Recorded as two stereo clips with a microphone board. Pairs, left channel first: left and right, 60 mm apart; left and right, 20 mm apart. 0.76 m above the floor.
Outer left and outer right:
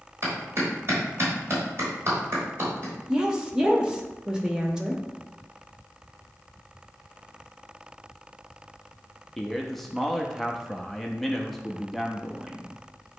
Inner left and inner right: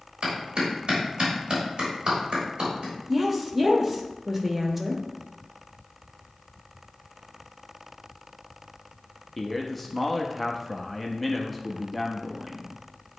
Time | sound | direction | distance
0.2 | a clap | 50° right (ahead or behind) | 3 m
3.1 | a woman speaking | 10° right (ahead or behind) | 1.0 m
9.4 | a man speaking | 5° left (ahead or behind) | 0.7 m